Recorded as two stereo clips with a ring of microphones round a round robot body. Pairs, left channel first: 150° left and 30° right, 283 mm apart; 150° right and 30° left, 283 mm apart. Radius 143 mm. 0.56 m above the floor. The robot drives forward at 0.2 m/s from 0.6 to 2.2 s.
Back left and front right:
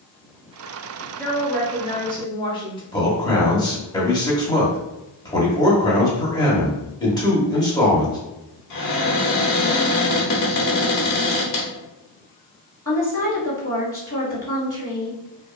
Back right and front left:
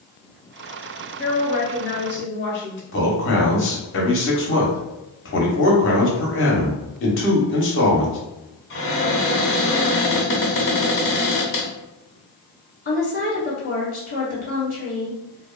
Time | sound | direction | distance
1.2 | a woman speaking | 125° right | 0.7 m
2.9 | a man speaking | 140° right | 0.8 m
8.7 | a cupboard door | 165° left | 1.1 m
12.8 | a woman speaking | 145° right | 1.4 m